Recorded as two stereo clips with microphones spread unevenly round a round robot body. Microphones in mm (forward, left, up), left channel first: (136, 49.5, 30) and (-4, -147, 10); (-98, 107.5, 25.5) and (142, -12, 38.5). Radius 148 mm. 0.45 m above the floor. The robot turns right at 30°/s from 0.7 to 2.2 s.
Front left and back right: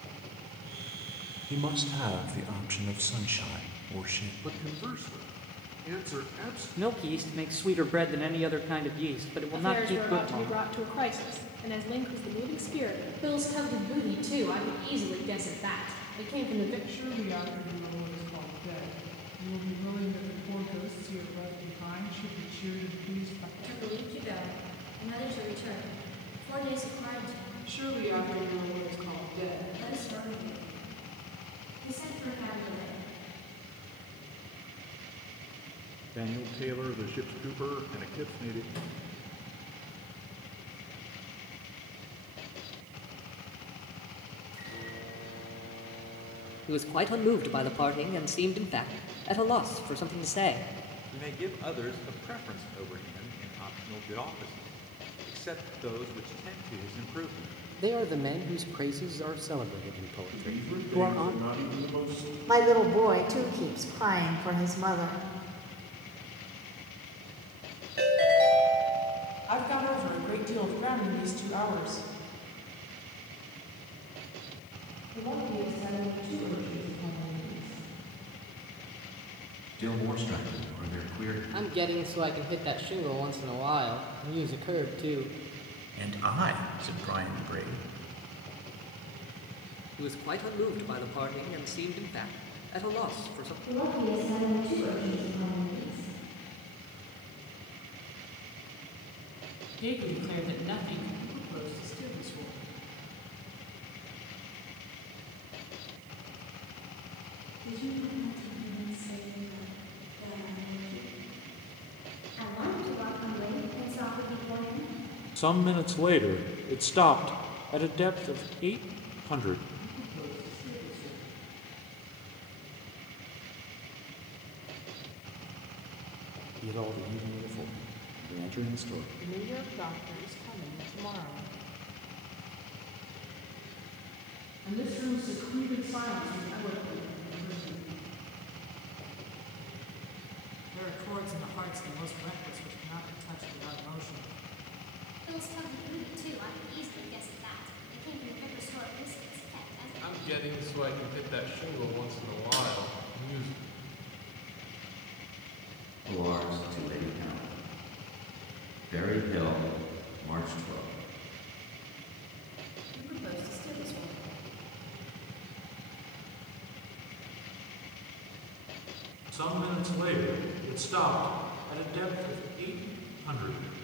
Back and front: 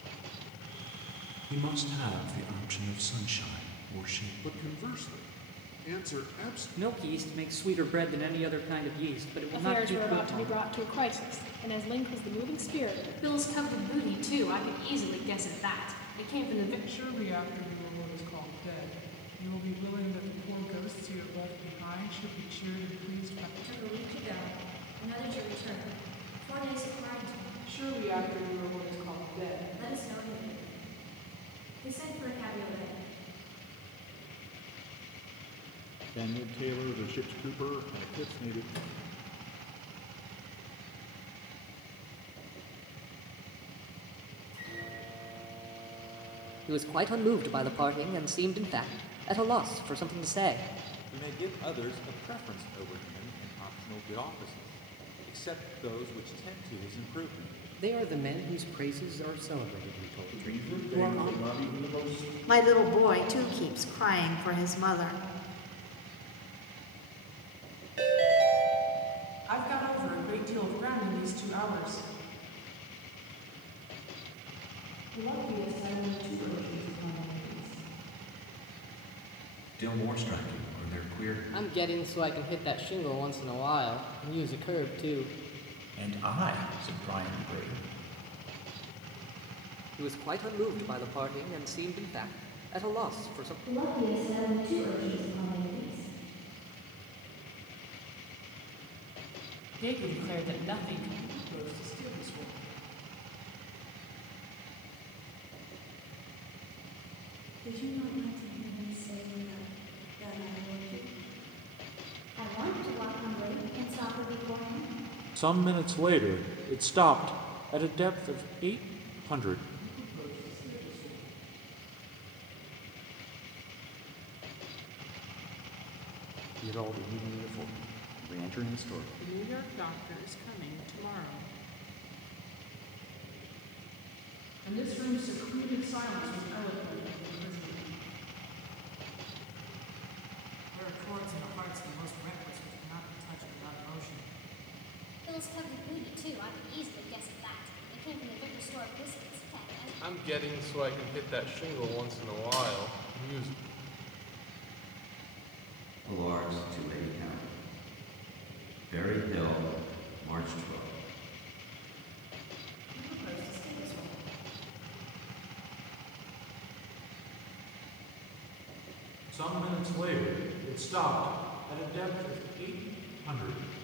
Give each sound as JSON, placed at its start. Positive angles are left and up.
{"t": 1.5, "sound": "a man speaking", "azimuth_deg": -70, "distance_m": 1.5}
{"t": 4.4, "sound": "a man speaking", "azimuth_deg": 165, "distance_m": 1.0}
{"t": 6.8, "sound": "a man speaking", "azimuth_deg": -50, "distance_m": 0.8}
{"t": 9.5, "sound": "a woman speaking", "azimuth_deg": 110, "distance_m": 1.2}
{"t": 13.2, "sound": "a woman speaking", "azimuth_deg": 165, "distance_m": 1.3}
{"t": 16.9, "sound": "a woman speaking", "azimuth_deg": 115, "distance_m": 2.5}
{"t": 23.6, "sound": "a woman speaking", "azimuth_deg": 20, "distance_m": 7.0}
{"t": 27.7, "sound": "a woman speaking", "azimuth_deg": -100, "distance_m": 4.0}
{"t": 29.8, "sound": "a woman speaking", "azimuth_deg": 55, "distance_m": 6.0}
{"t": 36.1, "sound": "a man speaking", "azimuth_deg": 170, "distance_m": 0.8}
{"t": 38.7, "sound": "a microwave", "azimuth_deg": 115, "distance_m": 1.9}
{"t": 44.5, "sound": "a microwave", "azimuth_deg": 45, "distance_m": 6.0}
{"t": 46.7, "sound": "a man speaking", "azimuth_deg": 30, "distance_m": 0.7}
{"t": 51.1, "sound": "a man speaking", "azimuth_deg": 150, "distance_m": 1.0}
{"t": 57.8, "sound": "a man speaking", "azimuth_deg": -70, "distance_m": 0.9}
{"t": 60.3, "sound": "a man speaking", "azimuth_deg": -135, "distance_m": 1.7}
{"t": 62.5, "sound": "a woman speaking", "azimuth_deg": 165, "distance_m": 1.1}
{"t": 68.0, "sound": "a ringtone", "azimuth_deg": -80, "distance_m": 2.5}
{"t": 69.5, "sound": "a woman speaking", "azimuth_deg": -10, "distance_m": 3.5}
{"t": 75.1, "sound": "a woman speaking", "azimuth_deg": 120, "distance_m": 3.5}
{"t": 79.8, "sound": "a man speaking", "azimuth_deg": 105, "distance_m": 3.0}
{"t": 81.5, "sound": "a man speaking", "azimuth_deg": -160, "distance_m": 0.8}
{"t": 86.0, "sound": "a man speaking", "azimuth_deg": -95, "distance_m": 1.7}
{"t": 90.0, "sound": "a man speaking", "azimuth_deg": 45, "distance_m": 1.1}
{"t": 93.7, "sound": "a woman speaking", "azimuth_deg": 50, "distance_m": 5.5}
{"t": 99.8, "sound": "a woman speaking", "azimuth_deg": 70, "distance_m": 2.5}
{"t": 101.2, "sound": "a woman speaking", "azimuth_deg": 35, "distance_m": 3.5}
{"t": 107.6, "sound": "a woman speaking", "azimuth_deg": 70, "distance_m": 6.0}
{"t": 112.4, "sound": "a woman speaking", "azimuth_deg": 45, "distance_m": 6.5}
{"t": 115.4, "sound": "a man speaking", "azimuth_deg": 25, "distance_m": 0.7}
{"t": 119.8, "sound": "a woman speaking", "azimuth_deg": 0, "distance_m": 3.0}
{"t": 126.6, "sound": "a man speaking", "azimuth_deg": -130, "distance_m": 1.1}
{"t": 129.2, "sound": "a woman speaking", "azimuth_deg": 130, "distance_m": 1.1}
{"t": 134.6, "sound": "a woman speaking", "azimuth_deg": 110, "distance_m": 3.0}
{"t": 140.7, "sound": "a man speaking", "azimuth_deg": -20, "distance_m": 4.0}
{"t": 145.3, "sound": "a woman speaking", "azimuth_deg": 80, "distance_m": 3.0}
{"t": 150.0, "sound": "a man speaking", "azimuth_deg": 65, "distance_m": 1.9}
{"t": 152.5, "sound": "a snare drum", "azimuth_deg": -85, "distance_m": 2.0}
{"t": 156.1, "sound": "a man speaking", "azimuth_deg": 20, "distance_m": 3.5}
{"t": 162.9, "sound": "a woman speaking", "azimuth_deg": -80, "distance_m": 5.0}
{"t": 169.3, "sound": "a man speaking", "azimuth_deg": -100, "distance_m": 4.0}